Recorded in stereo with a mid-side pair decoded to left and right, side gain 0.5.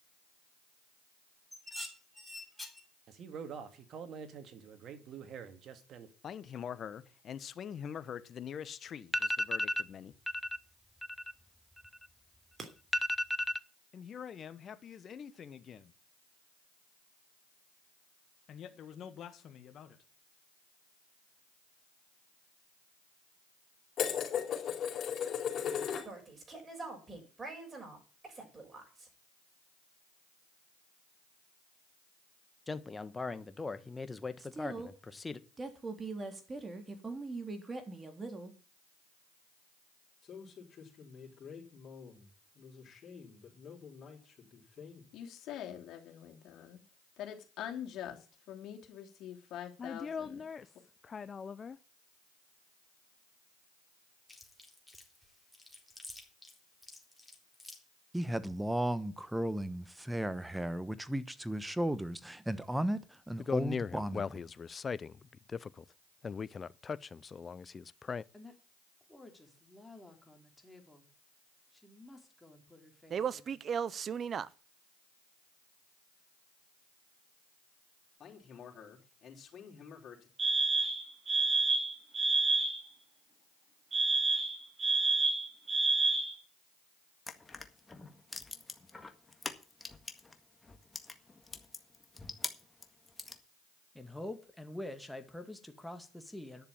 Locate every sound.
1.5 s dishes clattering: 5° left, 4 m
3.1 s a man speaking: 60° right, 2 m
6.2 s a man speaking: 50° left, 1.2 m
9.1 s an alarm: straight ahead, 0.7 m
12.6 s breaking glass: 40° right, 3 m
13.9 s a man speaking: 45° left, 1.1 m
18.5 s a man speaking: 55° left, 1.8 m
24.0 s dishes clattering: 50° left, 4.5 m
26.1 s a woman speaking: 30° right, 6.5 m
32.7 s a man speaking: 20° left, 1.4 m
34.4 s a woman speaking: 25° right, 3.5 m
40.2 s a man speaking: 45° left, 4.5 m
45.1 s a woman speaking: 65° left, 3 m
49.8 s a woman speaking: 35° left, 0.7 m
54.3 s chewing: straight ahead, 4 m
58.1 s a man speaking: 10° right, 1.0 m
63.4 s a man speaking: 30° left, 0.6 m
68.3 s a woman speaking: 5° left, 3.5 m
73.1 s a man speaking: 45° right, 0.7 m
78.2 s a man speaking: 50° left, 4.5 m
80.4 s a fire alarm: 35° right, 5 m
87.3 s crushing: 20° left, 1.7 m
94.0 s a man speaking: straight ahead, 2 m